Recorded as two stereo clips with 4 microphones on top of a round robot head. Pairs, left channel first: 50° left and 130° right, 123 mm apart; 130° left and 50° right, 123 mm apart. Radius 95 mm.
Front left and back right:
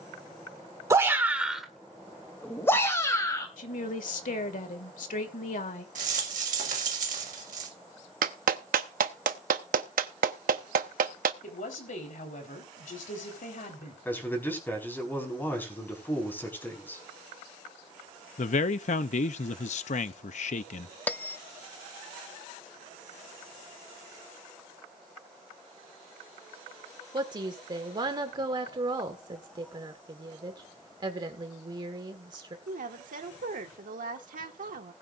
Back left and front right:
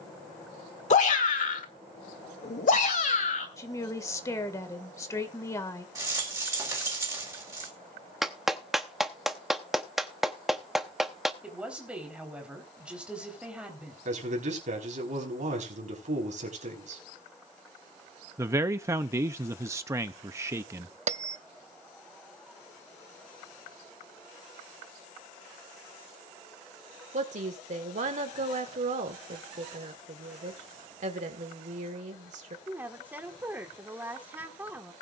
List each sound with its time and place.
0.9 s a shout: 165° left, 1.8 m; by 3.5 s 115° left, 3.5 m
3.6 s a woman speaking: 65° left, 2.0 m
6.0 s a rattle: 115° right, 2.5 m
8.2 s a clap: 135° right, 0.9 m
11.4 s a woman speaking: 35° left, 4 m
14.1 s a man speaking: 25° right, 4.5 m
18.4 s a man speaking: 20° left, 0.5 m
21.1 s a bell: 30° right, 0.6 m
27.1 s a woman speaking: 75° right, 1.6 m
32.7 s a woman speaking: 125° right, 1.6 m